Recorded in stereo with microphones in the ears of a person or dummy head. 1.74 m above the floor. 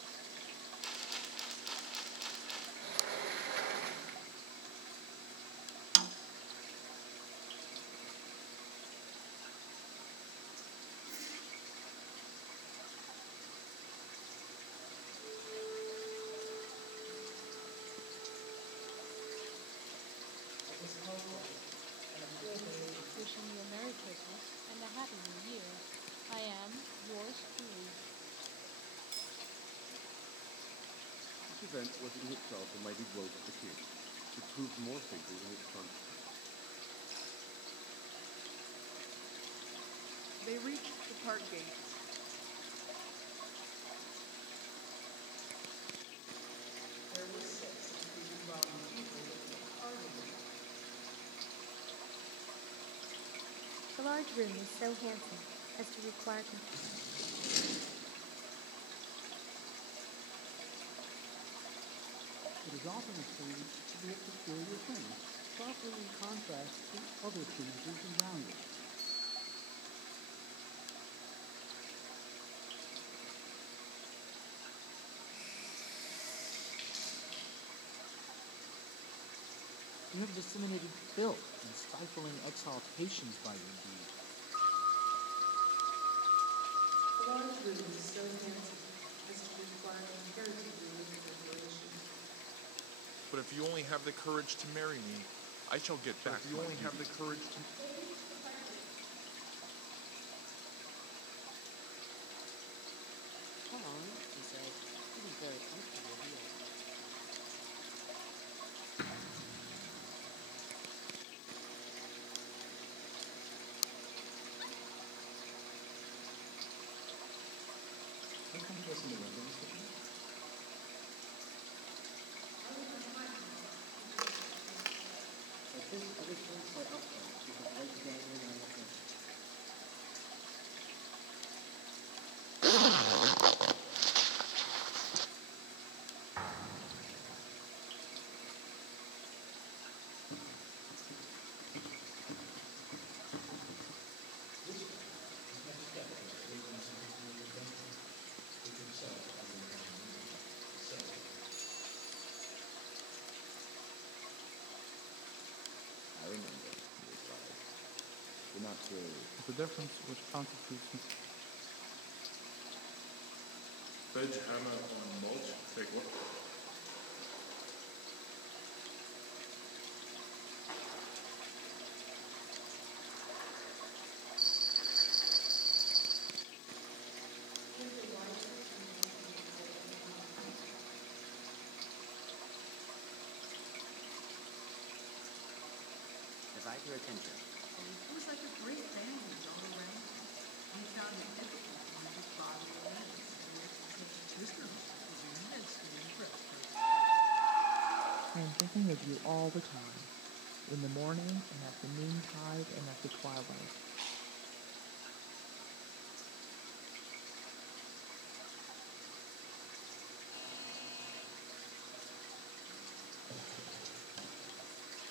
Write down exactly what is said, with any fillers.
Wishing you a Merry Christmas and a Happy New Year. I am yours truly. This event was in itself a mighty blow to the kids. It proved more fatal in its consequence. They reached the park gates. There were six involving people with hardly. The large room was so handsome as to require company. It is often seen to be a peculiar thing, sharply in contrast to other changes around it. You have disseminated filth and stifling exhalations by your deed. The large room is so handsome as to require comparatively little preparation. But if you only have the courage to marry me, I shall get back. If you only have the courage to. Come on, he said. He was very comfortable here. Don't come to us in the window, Mister King. But this tradition set up to the Alexandrian on the front. I remember, he replied. Do not worry. The difference which constitutes Veg hammer on mulch. Take what? Divide your attention. It was like a great bandage all around him. He found it difficult to move his body around. Mister was immensely impressed. I am thinking of you all the time, in the morning and at the noontide and at the twilight.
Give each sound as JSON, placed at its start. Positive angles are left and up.
{"t": 0.8, "sound": "a rattle", "side_deg": 0, "distance_m": 3.5}
{"t": 2.8, "sound": "a sliding door", "side_deg": -60, "distance_m": 1.5}
{"t": 6.0, "sound": "a snare drum", "side_deg": -70, "distance_m": 0.6}
{"t": 11.1, "sound": "a whoosh", "side_deg": -20, "distance_m": 2.5}
{"t": 15.2, "sound": "a flute", "side_deg": 15, "distance_m": 8.5}
{"t": 20.7, "sound": "a woman speaking", "side_deg": 20, "distance_m": 9.5}
{"t": 23.2, "sound": "a woman speaking", "side_deg": -25, "distance_m": 1.2}
{"t": 29.1, "sound": "keys jangling", "side_deg": -30, "distance_m": 7.0}
{"t": 31.5, "sound": "a man speaking", "side_deg": 15, "distance_m": 0.8}
{"t": 37.1, "sound": "dripping", "side_deg": -35, "distance_m": 8.0}
{"t": 40.4, "sound": "a woman speaking", "side_deg": -45, "distance_m": 0.7}
{"t": 47.1, "sound": "a woman speaking", "side_deg": 25, "distance_m": 7.0}
{"t": 54.0, "sound": "a woman speaking", "side_deg": -65, "distance_m": 1.0}
{"t": 56.7, "sound": "scissors", "side_deg": 60, "distance_m": 6.0}
{"t": 62.6, "sound": "a man speaking", "side_deg": -20, "distance_m": 1.2}
{"t": 69.0, "sound": "a bicycle bell", "side_deg": -25, "distance_m": 9.5}
{"t": 75.3, "sound": "a running tap", "side_deg": 0, "distance_m": 7.5}
{"t": 80.1, "sound": "a man speaking", "side_deg": 30, "distance_m": 0.6}
{"t": 84.5, "sound": "a siren", "side_deg": 65, "distance_m": 6.0}
{"t": 87.2, "sound": "a woman speaking", "side_deg": -70, "distance_m": 6.0}
{"t": 93.3, "sound": "a man speaking", "side_deg": -85, "distance_m": 0.5}
{"t": 96.2, "sound": "a man speaking", "side_deg": 15, "distance_m": 1.4}
{"t": 97.7, "sound": "a woman speaking", "side_deg": -45, "distance_m": 7.5}
{"t": 103.7, "sound": "a woman speaking", "side_deg": 35, "distance_m": 0.8}
{"t": 109.0, "sound": "an explosion", "side_deg": 60, "distance_m": 1.1}
{"t": 114.5, "sound": "a giggle", "side_deg": 80, "distance_m": 2.0}
{"t": 118.5, "sound": "a man speaking", "side_deg": 25, "distance_m": 2.5}
{"t": 122.6, "sound": "a woman speaking", "side_deg": -50, "distance_m": 9.5}
{"t": 124.2, "sound": "a crack", "side_deg": -15, "distance_m": 2.5}
{"t": 125.7, "sound": "a man speaking", "side_deg": -20, "distance_m": 3.0}
{"t": 132.6, "sound": "a zipper", "side_deg": -85, "distance_m": 0.6}
{"t": 136.4, "sound": "an explosion", "side_deg": -20, "distance_m": 3.0}
{"t": 140.3, "sound": "a rattle", "side_deg": 75, "distance_m": 1.4}
{"t": 144.6, "sound": "a man speaking", "side_deg": 30, "distance_m": 7.0}
{"t": 151.5, "sound": "a clink", "side_deg": -20, "distance_m": 2.0}
{"t": 156.2, "sound": "a man speaking", "side_deg": 25, "distance_m": 1.0}
{"t": 159.4, "sound": "a man speaking", "side_deg": -15, "distance_m": 0.7}
{"t": 161.1, "sound": "a finger snap", "side_deg": -25, "distance_m": 3.0}
{"t": 164.2, "sound": "hammering", "side_deg": 75, "distance_m": 2.5}
{"t": 166.1, "sound": "crushing", "side_deg": 20, "distance_m": 4.0}
{"t": 170.7, "sound": "a dropped coin", "side_deg": 15, "distance_m": 6.5}
{"t": 174.4, "sound": "a bell", "side_deg": -5, "distance_m": 0.6}
{"t": 177.7, "sound": "a woman speaking", "side_deg": -55, "distance_m": 9.0}
{"t": 180.4, "sound": "a snare drum", "side_deg": -85, "distance_m": 6.5}
{"t": 186.5, "sound": "a man speaking", "side_deg": -10, "distance_m": 1.6}
{"t": 188.1, "sound": "a woman speaking", "side_deg": 75, "distance_m": 3.0}
{"t": 194.4, "sound": "a woman speaking", "side_deg": 75, "distance_m": 1.8}
{"t": 196.8, "sound": "a scream", "side_deg": -10, "distance_m": 7.5}
{"t": 198.3, "sound": "a woman speaking", "side_deg": -70, "distance_m": 0.6}
{"t": 203.9, "sound": "chewing", "side_deg": -55, "distance_m": 5.5}
{"t": 210.3, "sound": "a buzzer", "side_deg": 15, "distance_m": 1.4}
{"t": 213.3, "sound": "a drawer", "side_deg": -40, "distance_m": 6.0}